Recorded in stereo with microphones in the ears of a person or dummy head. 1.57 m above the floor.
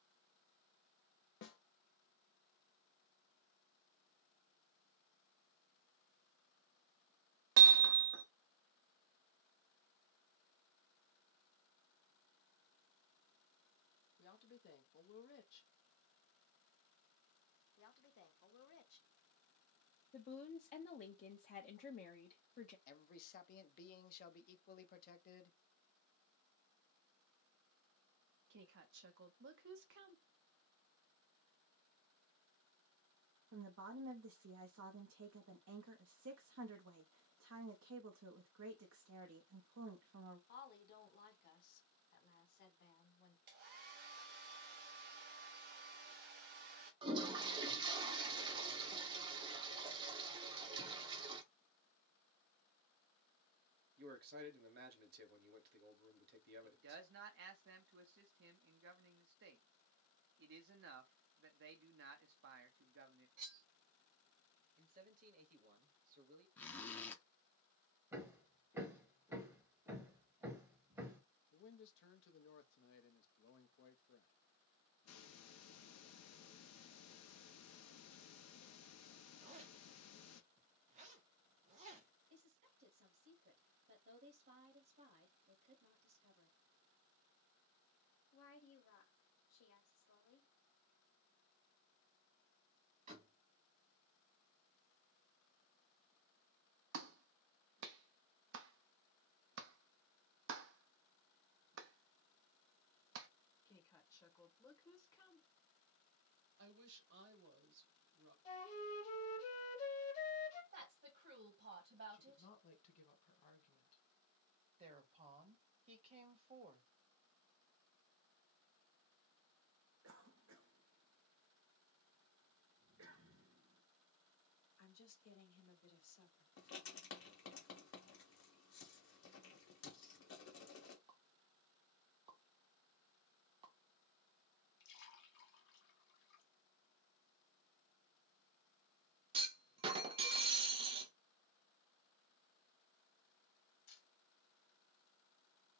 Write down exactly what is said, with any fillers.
We ought to be thankful we're rich. We ought to be thankful we're rich. The Boones and the Lincolns had intermarried for generations. Every sapient being shall be equally protected. Kennicott chuckled. Look who's come. From the bottom of the sea I saw them take up an anchor of six hundredweight, tying a cable to it with great dexterity and pulling it from a... Polly don't like us, at last said Van, when... You were excited and imaginative when you went to the old room to take the evidence. He does not ask them to assist him in governing the state. It is enough that they do not aspire to govern it. In seventeen eighty-one, Sir William... The wind has turned to the north tonight and is blowing quite fresh. They suspected some secret, but though they spied and spied, they could not discover it. Why do you rock? She asked slowly. Kennicott chuckled. Look who's come. I wish I was rock. That's the cruel part about it. She did not like to give up her argument. Thereupon, he came forth. I'm just getting him a bit of supper.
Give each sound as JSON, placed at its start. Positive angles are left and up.
{"t": 1.4, "sound": "a snare drum", "side_deg": 55, "distance_m": 0.6}
{"t": 7.6, "sound": "hammering", "side_deg": -75, "distance_m": 0.8}
{"t": 14.2, "sound": "a woman speaking", "side_deg": 55, "distance_m": 0.7}
{"t": 17.8, "sound": "a woman speaking", "side_deg": 50, "distance_m": 0.7}
{"t": 20.1, "sound": "a woman speaking", "side_deg": 45, "distance_m": 0.6}
{"t": 22.9, "sound": "a man speaking", "side_deg": 50, "distance_m": 0.7}
{"t": 28.5, "sound": "a woman speaking", "side_deg": -65, "distance_m": 0.7}
{"t": 33.5, "sound": "a woman speaking", "side_deg": -75, "distance_m": 0.6}
{"t": 40.5, "sound": "a woman speaking", "side_deg": 55, "distance_m": 1.3}
{"t": 43.5, "sound": "a hair dryer", "side_deg": -55, "distance_m": 0.6}
{"t": 47.0, "sound": "a toilet flushing", "side_deg": -20, "distance_m": 0.6}
{"t": 54.0, "sound": "a man speaking", "side_deg": -50, "distance_m": 1.0}
{"t": 56.6, "sound": "a man speaking", "side_deg": -60, "distance_m": 0.7}
{"t": 63.4, "sound": "cutlery clinking", "side_deg": -55, "distance_m": 1.2}
{"t": 64.8, "sound": "a man speaking", "side_deg": -40, "distance_m": 0.9}
{"t": 66.6, "sound": "a zipper", "side_deg": 10, "distance_m": 0.6}
{"t": 68.1, "sound": "hammering", "side_deg": -20, "distance_m": 0.8}
{"t": 71.5, "sound": "a man speaking", "side_deg": 65, "distance_m": 0.7}
{"t": 75.0, "sound": "a hiss", "side_deg": 85, "distance_m": 0.7}
{"t": 79.4, "sound": "a zipper", "side_deg": -45, "distance_m": 0.6}
{"t": 82.3, "sound": "a woman speaking", "side_deg": -50, "distance_m": 1.0}
{"t": 88.3, "sound": "a woman speaking", "side_deg": 60, "distance_m": 1.0}
{"t": 93.1, "sound": "a door slam", "side_deg": -45, "distance_m": 1.4}
{"t": 96.9, "sound": "a clap", "side_deg": -70, "distance_m": 0.5}
{"t": 103.7, "sound": "a woman speaking", "side_deg": 10, "distance_m": 0.7}
{"t": 106.6, "sound": "a woman speaking", "side_deg": -60, "distance_m": 1.2}
{"t": 108.5, "sound": "a flute", "side_deg": 40, "distance_m": 1.3}
{"t": 110.7, "sound": "a woman speaking", "side_deg": -55, "distance_m": 1.2}
{"t": 112.1, "sound": "a woman speaking", "side_deg": 40, "distance_m": 1.3}
{"t": 114.8, "sound": "a woman speaking", "side_deg": -35, "distance_m": 1.0}
{"t": 120.0, "sound": "a cough", "side_deg": -75, "distance_m": 0.9}
{"t": 124.8, "sound": "a woman speaking", "side_deg": 85, "distance_m": 1.1}
{"t": 126.6, "sound": "writing", "side_deg": 65, "distance_m": 1.1}
{"t": 131.1, "sound": "a pop", "side_deg": -30, "distance_m": 0.7}
{"t": 134.8, "sound": "a splash", "side_deg": 60, "distance_m": 1.2}
{"t": 139.3, "sound": "a clunk", "side_deg": -25, "distance_m": 0.6}
{"t": 143.9, "sound": "a camera shutter", "side_deg": 70, "distance_m": 1.3}